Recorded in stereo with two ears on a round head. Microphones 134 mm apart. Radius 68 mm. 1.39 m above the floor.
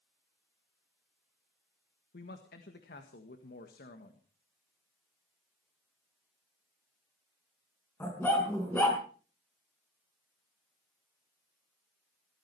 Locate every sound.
2.1 s a man speaking: 70° left (ahead or behind), 1.7 m
8.0 s a dog barking: 10° left (ahead or behind), 5.5 m